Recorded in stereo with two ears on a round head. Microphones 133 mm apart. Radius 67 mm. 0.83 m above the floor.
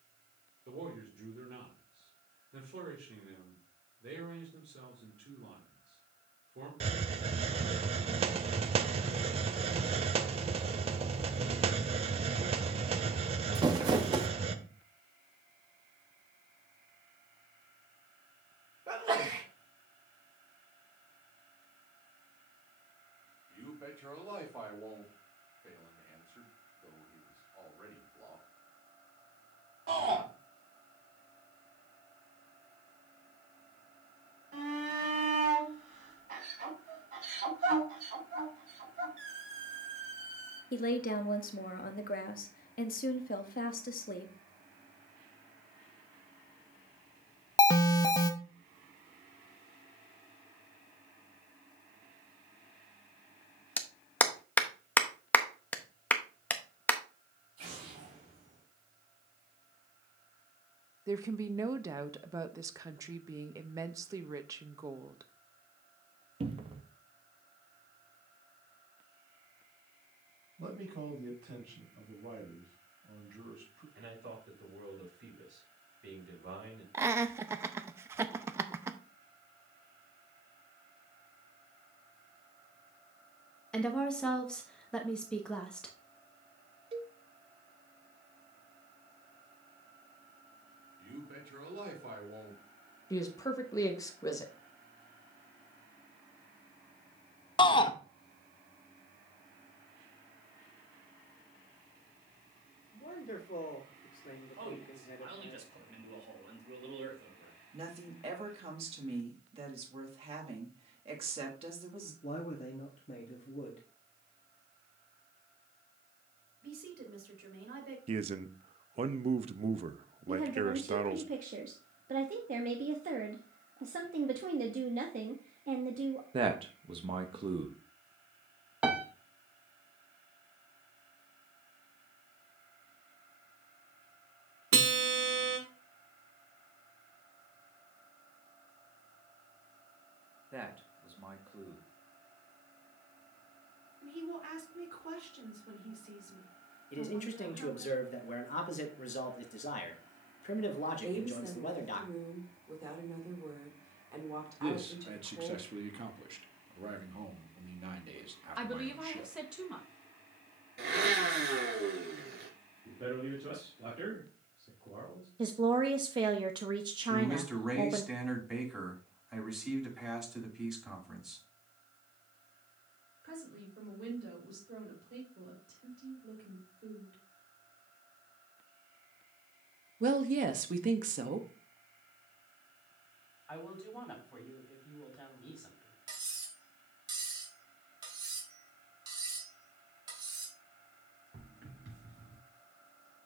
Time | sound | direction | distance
0.7 | a man speaking | 75° right (ahead or behind) | 2.5 m
6.8 | a hiss | 40° right (ahead or behind) | 0.6 m
13.6 | crumpling | 30° right (ahead or behind) | 0.9 m
18.9 | a sneeze | 30° right (ahead or behind) | 1.9 m
23.5 | a man speaking | 15° right (ahead or behind) | 3.5 m
29.9 | a shout | 65° right (ahead or behind) | 3 m
34.5 | a shout | 65° right (ahead or behind) | 5 m
39.2 | a squeak | 50° right (ahead or behind) | 4.5 m
40.7 | a woman speaking | 65° left (ahead or behind) | 0.9 m
47.6 | an alarm | 25° left (ahead or behind) | 0.6 m
53.8 | a clap | 10° left (ahead or behind) | 0.7 m
57.6 | an explosion | 55° right (ahead or behind) | 4.5 m
61.1 | a woman speaking | 20° right (ahead or behind) | 0.5 m
66.4 | a cupboard door | 35° right (ahead or behind) | 0.7 m
70.6 | a man speaking | 60° right (ahead or behind) | 5.5 m
74.0 | a man speaking | 80° right | 5 m
76.9 | laughter | 15° right (ahead or behind) | 0.5 m
83.7 | a woman speaking | 5° left (ahead or behind) | 1.2 m
86.9 | a cowbell | 35° right (ahead or behind) | 0.7 m
91.0 | a man speaking | 65° right (ahead or behind) | 3 m
93.1 | a woman speaking | 20° left (ahead or behind) | 1.0 m
97.6 | a shout | 30° left (ahead or behind) | 0.6 m
102.9 | a man speaking | 60° left (ahead or behind) | 2 m
104.6 | a man speaking | 80° right | 3 m
107.7 | a woman speaking | 40° right (ahead or behind) | 1.7 m
112.2 | a man speaking | 45° left (ahead or behind) | 1.2 m
116.6 | a woman speaking | 70° right (ahead or behind) | 2.5 m
118.1 | a man speaking | 40° right (ahead or behind) | 0.5 m
120.3 | a woman speaking | 55° right (ahead or behind) | 0.8 m
126.3 | a man speaking | 35° right (ahead or behind) | 0.6 m
128.8 | a piano | 10° right (ahead or behind) | 0.7 m
134.7 | a guitar | 85° right | 1.8 m
140.5 | a man speaking | 10° right (ahead or behind) | 1.4 m
144.0 | a woman speaking | 60° right (ahead or behind) | 3 m
146.9 | a man speaking | 50° left (ahead or behind) | 1.2 m
151.0 | a woman speaking | 25° right (ahead or behind) | 2.5 m
154.6 | a man speaking | 35° right (ahead or behind) | 1.2 m
158.6 | a woman speaking | 5° right (ahead or behind) | 1.0 m
160.8 | a blender | 75° right (ahead or behind) | 2.5 m
162.8 | a man speaking | 40° right (ahead or behind) | 2 m
165.4 | a woman speaking | 30° right (ahead or behind) | 0.7 m
167.0 | a man speaking | 5° right (ahead or behind) | 2 m
173.2 | a woman speaking | 75° right (ahead or behind) | 3.5 m
180.0 | a woman speaking | 55° right (ahead or behind) | 0.8 m
183.5 | a woman speaking | 5° left (ahead or behind) | 4 m
186.1 | cutlery clinking | 30° right (ahead or behind) | 3 m
191.3 | footsteps | 80° right | 5 m